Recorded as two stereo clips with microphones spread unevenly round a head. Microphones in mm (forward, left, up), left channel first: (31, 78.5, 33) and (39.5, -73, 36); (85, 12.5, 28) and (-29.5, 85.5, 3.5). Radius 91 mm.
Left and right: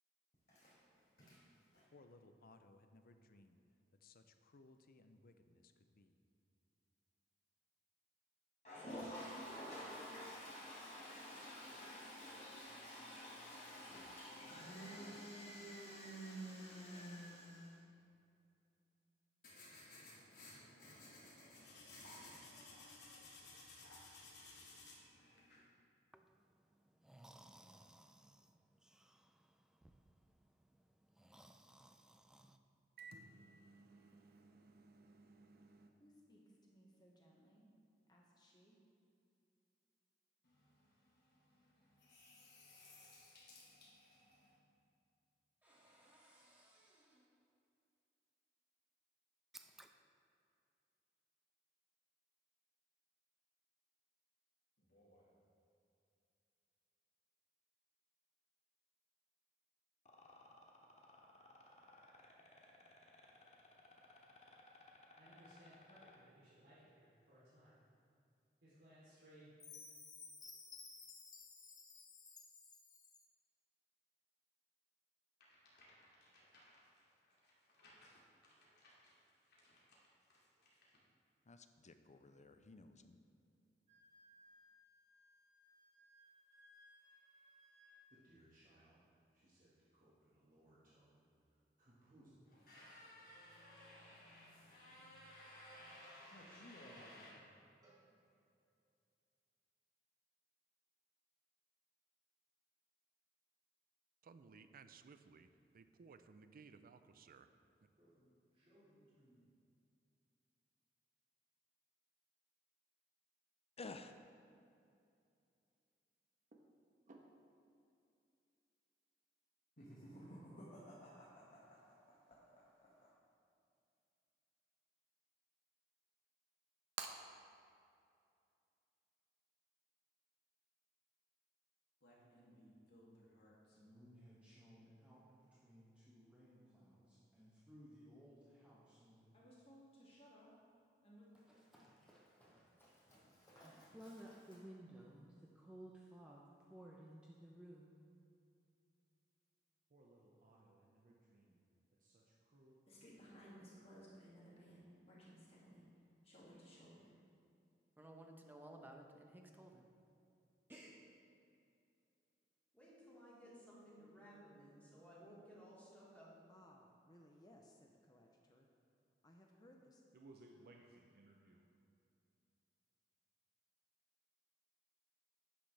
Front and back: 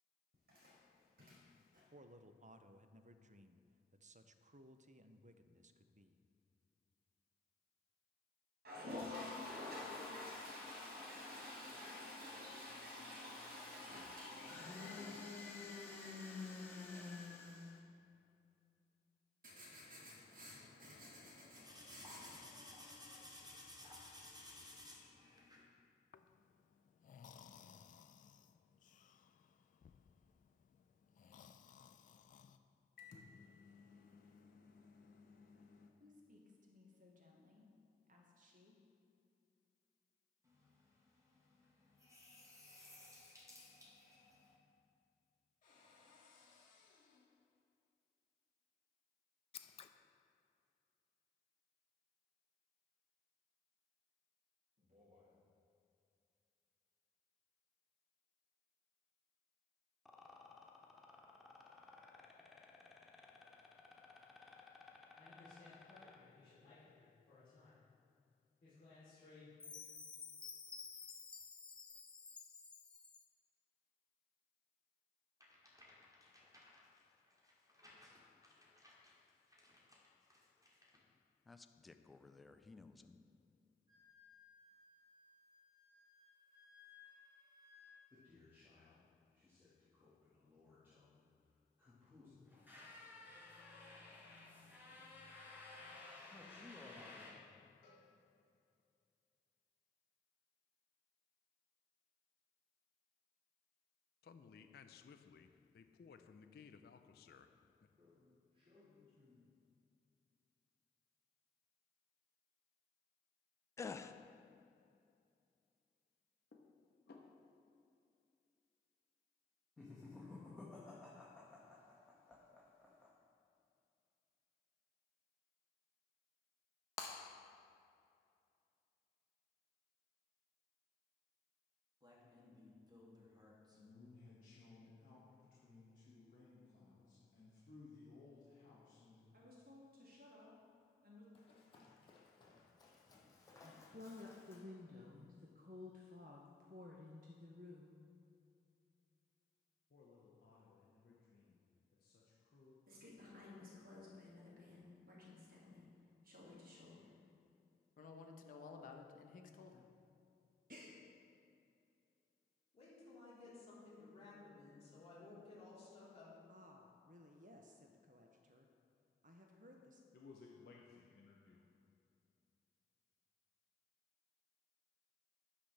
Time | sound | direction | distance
0.3 | footsteps | 150° left | 4 m
1.9 | a man speaking | 120° left | 0.6 m
8.7 | a toilet flushing | 145° left | 2.5 m
14.3 | a blender | 45° left | 2 m
19.4 | writing | 135° left | 2.5 m
21.6 | cutlery clinking | 85° left | 1.9 m
26.1 | snoring | straight ahead | 0.5 m
33.0 | a microwave | 75° right | 0.8 m
36.0 | a woman speaking | 160° left | 1.5 m
40.4 | a running tap | 80° left | 2.5 m
45.6 | a cupboard door | 10° right | 3 m
49.5 | scissors | straight ahead | 0.5 m
54.8 | a man speaking | 115° left | 3 m
60.0 | a rattle | 55° left | 1.2 m
65.2 | a man speaking | 80° right | 3.5 m
69.6 | a chime | 35° left | 0.8 m
75.4 | a rattle | 80° left | 2 m
81.5 | a man speaking | 65° left | 0.6 m
83.9 | a flute | 140° right | 2.5 m
88.1 | a man speaking | 130° right | 1.6 m
92.4 | a squeak | 70° left | 3 m
96.3 | a man speaking | 65° left | 1.3 m
97.8 | a cowbell | 20° right | 3.5 m
104.2 | a man speaking | 60° right | 0.6 m
108.0 | a man speaking | 150° right | 3.5 m
113.8 | a gasp | 40° left | 0.5 m
116.5 | dishes clattering | 50° right | 1.1 m
119.8 | laughter | 55° left | 1.9 m
122.3 | a whoosh | 105° left | 0.6 m
127.0 | breaking glass | 100° right | 0.7 m
132.0 | a man speaking | 90° left | 2.5 m
133.7 | a man speaking | 5° right | 1.9 m
139.3 | a woman speaking | 150° left | 2 m
141.3 | running footsteps | 5° right | 2.5 m
143.6 | a woman speaking | 170° right | 0.6 m
149.9 | a man speaking | 60° right | 1.1 m
152.9 | a woman speaking | 150° left | 2.5 m
158.0 | a man speaking | 10° right | 1.1 m
160.7 | a gasp | 165° right | 1.0 m
162.7 | a woman speaking | 15° left | 4 m
166.5 | a woman speaking | 160° left | 0.6 m
170.1 | a man speaking | 70° right | 0.7 m